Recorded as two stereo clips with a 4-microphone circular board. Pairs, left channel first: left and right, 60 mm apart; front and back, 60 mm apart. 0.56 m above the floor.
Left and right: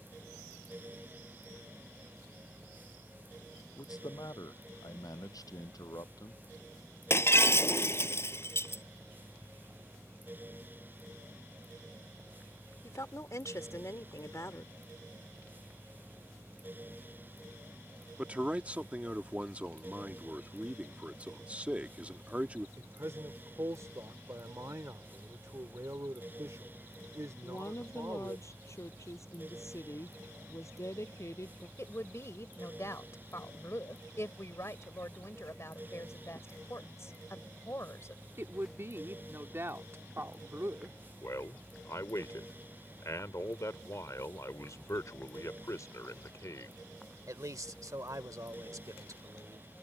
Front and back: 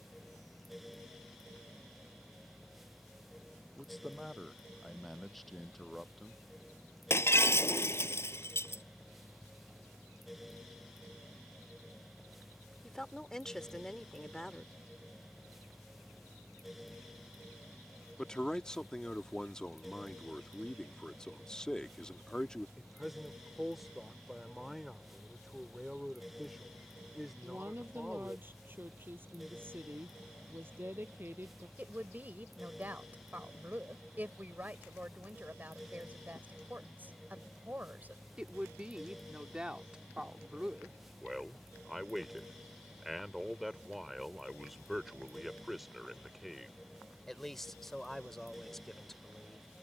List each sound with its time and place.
3.8 s a man speaking: 90° left
7.1 s breaking glass: 45° left
12.8 s a woman speaking: 80° left
18.2 s a man speaking: 60° right
22.8 s a man speaking: 90° right
27.4 s a woman speaking: 125° left
31.8 s a woman speaking: 125° left
38.4 s a woman speaking: 115° right
41.2 s a man speaking: 95° left
47.3 s a man speaking: 85° right